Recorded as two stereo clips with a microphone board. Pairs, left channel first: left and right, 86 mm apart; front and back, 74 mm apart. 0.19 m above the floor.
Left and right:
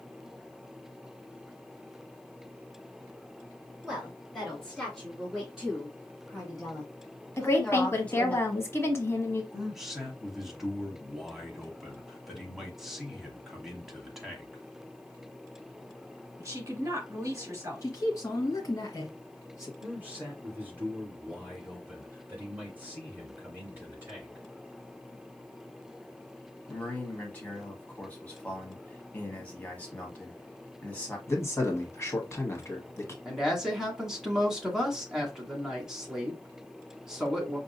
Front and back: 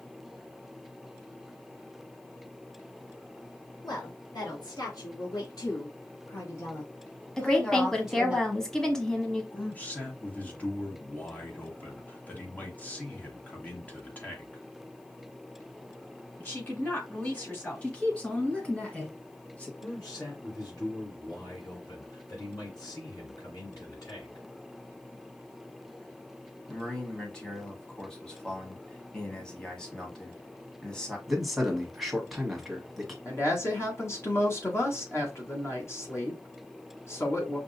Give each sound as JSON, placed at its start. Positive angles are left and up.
{"t": 3.8, "sound": "a woman speaking", "azimuth_deg": -10, "distance_m": 3.5}
{"t": 7.4, "sound": "a woman speaking", "azimuth_deg": 70, "distance_m": 1.1}
{"t": 9.5, "sound": "a man speaking", "azimuth_deg": -10, "distance_m": 1.3}
{"t": 16.4, "sound": "a woman speaking", "azimuth_deg": -50, "distance_m": 2.0}
{"t": 17.8, "sound": "a man speaking", "azimuth_deg": 65, "distance_m": 1.3}
{"t": 19.8, "sound": "a man speaking", "azimuth_deg": -20, "distance_m": 3.5}
{"t": 26.7, "sound": "a man speaking", "azimuth_deg": 55, "distance_m": 1.4}
{"t": 31.3, "sound": "a man speaking", "azimuth_deg": 90, "distance_m": 1.2}
{"t": 33.2, "sound": "a woman speaking", "azimuth_deg": -10, "distance_m": 1.9}